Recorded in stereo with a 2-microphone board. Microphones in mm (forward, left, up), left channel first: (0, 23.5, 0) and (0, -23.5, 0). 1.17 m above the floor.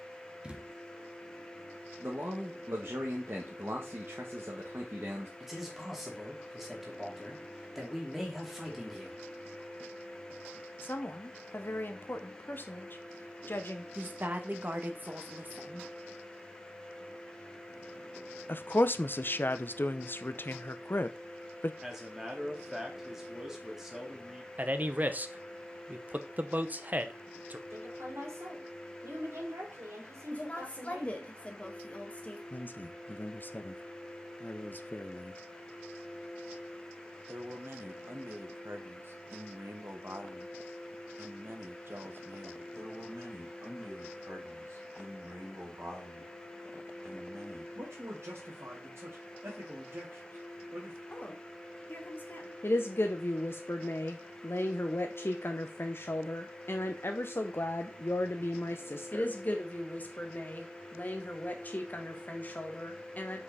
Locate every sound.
0.4 s a thud: 20° right (ahead or behind), 1.1 m
2.0 s a man speaking: 60° right (ahead or behind), 1.4 m
5.4 s a man speaking: 5° right (ahead or behind), 2.5 m
10.8 s a woman speaking: 50° left (ahead or behind), 1.0 m
13.9 s a woman speaking: 40° right (ahead or behind), 1.2 m
18.5 s a woman speaking: 45° left (ahead or behind), 0.5 m
21.8 s a man speaking: 10° right (ahead or behind), 2 m
24.6 s a man speaking: 35° right (ahead or behind), 0.8 m
27.7 s a woman speaking: 75° right (ahead or behind), 3.5 m
30.3 s a woman speaking: 30° left (ahead or behind), 1.7 m
32.5 s a man speaking: 40° left (ahead or behind), 0.7 m
37.3 s a man speaking: 55° right (ahead or behind), 1.2 m
42.7 s a man speaking: 85° right, 3.5 m
47.8 s a man speaking: 75° right (ahead or behind), 2.0 m
51.1 s a woman speaking: 45° left (ahead or behind), 1.9 m
52.6 s a woman speaking: 55° left (ahead or behind), 0.6 m
59.1 s a woman speaking: 35° left (ahead or behind), 1.5 m